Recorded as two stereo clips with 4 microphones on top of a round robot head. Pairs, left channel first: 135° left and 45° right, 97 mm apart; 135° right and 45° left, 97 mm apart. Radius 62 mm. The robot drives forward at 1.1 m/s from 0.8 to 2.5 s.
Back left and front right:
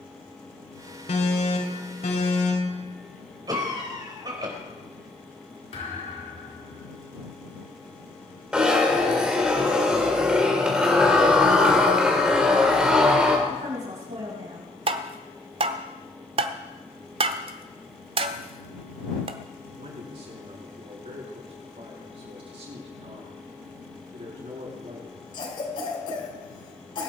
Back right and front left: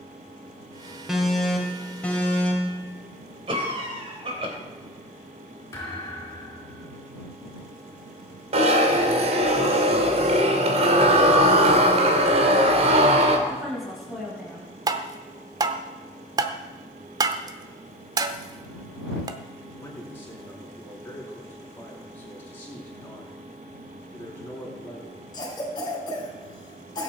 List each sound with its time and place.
1.1 s an alarm: 130° left, 2 m; by 2.9 s 150° left, 3 m
3.5 s a cough: 10° left, 3.5 m
5.7 s a thud: 160° left, 5 m
8.5 s a zipper: 40° left, 2.0 m
13.5 s a woman speaking: 45° right, 4 m
14.9 s tapping: 10° right, 0.8 m
19.8 s a man speaking: 65° right, 5.5 m
25.3 s a cough: straight behind, 4 m